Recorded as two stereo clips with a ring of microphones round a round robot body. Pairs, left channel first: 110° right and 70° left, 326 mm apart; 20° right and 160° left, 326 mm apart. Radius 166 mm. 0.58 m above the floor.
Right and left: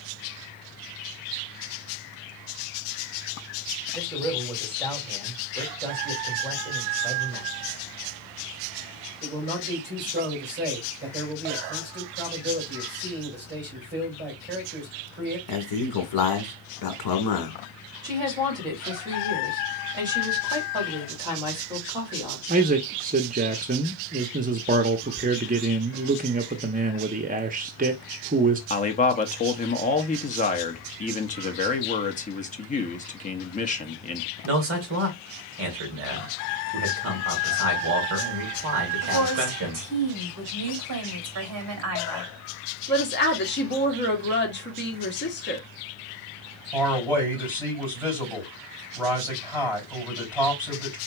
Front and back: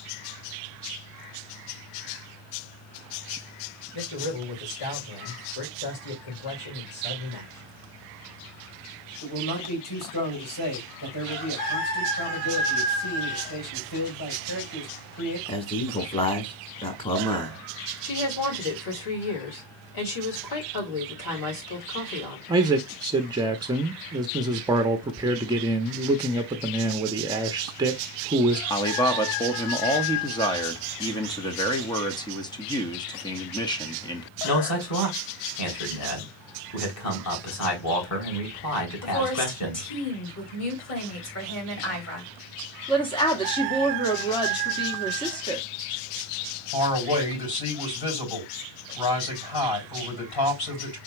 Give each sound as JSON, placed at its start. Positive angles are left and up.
{"t": 3.9, "sound": "a man speaking", "azimuth_deg": -20, "distance_m": 3.5}
{"t": 9.2, "sound": "a man speaking", "azimuth_deg": 10, "distance_m": 3.5}
{"t": 15.5, "sound": "a man speaking", "azimuth_deg": -95, "distance_m": 1.7}
{"t": 18.0, "sound": "a woman speaking", "azimuth_deg": -10, "distance_m": 3.5}
{"t": 22.5, "sound": "a man speaking", "azimuth_deg": 95, "distance_m": 0.7}
{"t": 28.7, "sound": "a man speaking", "azimuth_deg": -80, "distance_m": 0.8}
{"t": 34.4, "sound": "a man speaking", "azimuth_deg": 15, "distance_m": 2.5}
{"t": 39.0, "sound": "a woman speaking", "azimuth_deg": 20, "distance_m": 3.0}
{"t": 42.9, "sound": "a woman speaking", "azimuth_deg": -85, "distance_m": 1.4}
{"t": 46.7, "sound": "a man speaking", "azimuth_deg": -15, "distance_m": 4.0}